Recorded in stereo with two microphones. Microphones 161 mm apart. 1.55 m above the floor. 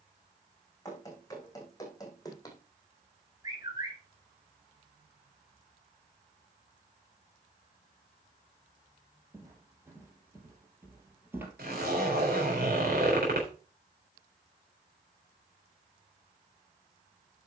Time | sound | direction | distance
0.8 | running footsteps | 20° left (ahead or behind) | 4 m
3.4 | a bird | 20° right (ahead or behind) | 4 m
9.3 | footsteps | 15° right (ahead or behind) | 4 m
11.6 | a zipper | 80° right | 3.5 m